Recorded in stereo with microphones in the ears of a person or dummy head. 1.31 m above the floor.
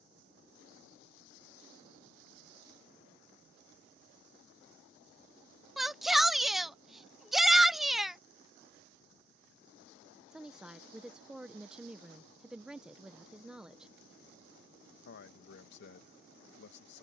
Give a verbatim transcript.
We'll kill you! Get out here! Sunnyside, with its hoard in the chimney room, had been rented without his knowledge. Alright, the Gramp said. Left some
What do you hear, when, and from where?
5.8 s a shout: 5° right (ahead or behind)
10.3 s a woman speaking: 10° right (ahead or behind)
15.1 s a man speaking: 65° left (ahead or behind)